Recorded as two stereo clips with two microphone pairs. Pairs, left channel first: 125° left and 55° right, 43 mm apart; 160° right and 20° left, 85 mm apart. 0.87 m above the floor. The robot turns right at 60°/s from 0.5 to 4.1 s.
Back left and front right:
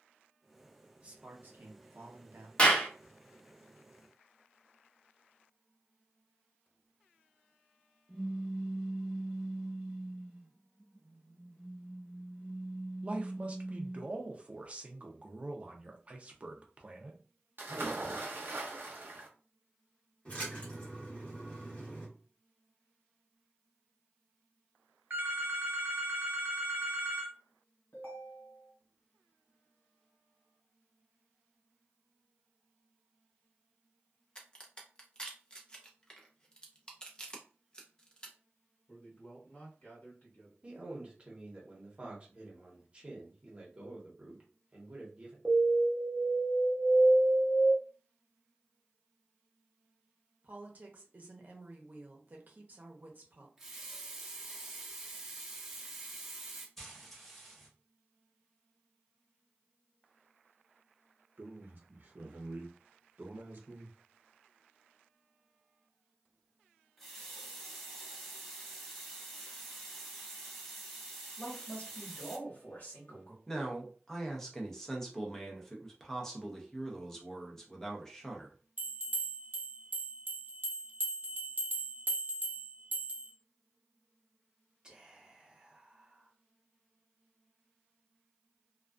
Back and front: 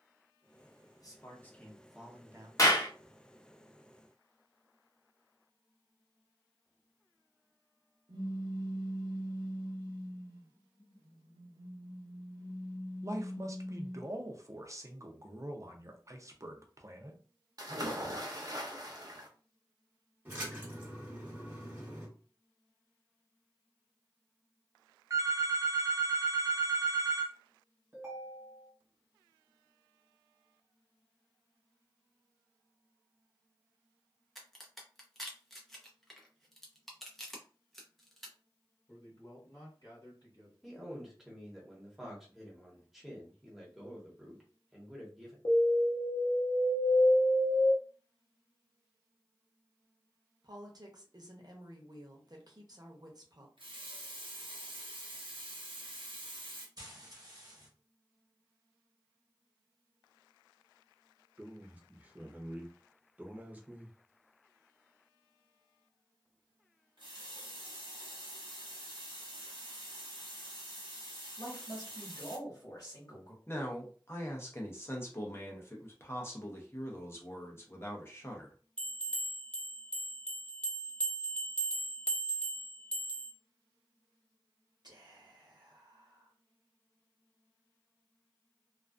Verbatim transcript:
Sparks came falling down. Life must be dull for a single girl on your iceberg planet. Where they dwelt not gathered together. He owned to me that when the fox bit him on the chin, he let go of the brute and would have given. Politics is an emery wheel that keeps our wits pop. Don't ask me, Sir Henry. Don't ask me. Life must be dull for a single girl. Now, I ask any sensible man if it was possible to hear those words without a shudder.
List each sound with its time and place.
1.0 s a man speaking: 115° right, 0.8 m; by 2.5 s 25° right, 0.8 m
2.6 s a clap: 175° left, 0.7 m; by 2.9 s 165° right, 0.7 m
8.1 s a pop: 35° left, 0.8 m
13.0 s a man speaking: 5° right, 0.5 m
17.6 s a splash: 20° right, 0.6 m
20.2 s a splash: 85° left, 1.5 m
25.1 s a phone ringing: 25° right, 0.8 m
27.9 s a ringtone: 90° left, 1.5 m
34.4 s a crack: 115° left, 0.6 m
38.9 s a man speaking: straight behind, 1.5 m
40.6 s a man speaking: 60° right, 1.0 m
45.5 s an alarm: 140° right, 0.6 m
50.4 s a woman speaking: 10° right, 0.7 m
53.6 s a running tap: 30° left, 0.7 m
56.8 s frying: 45° left, 1.1 m
61.4 s a man speaking: 40° right, 0.7 m
67.0 s a running tap: 45° left, 1.0 m
71.4 s a man speaking: 165° left, 1.3 m
73.5 s a man speaking: 165° right, 0.6 m
78.8 s a bell: 80° right, 0.5 m
84.8 s whispering: 20° left, 1.1 m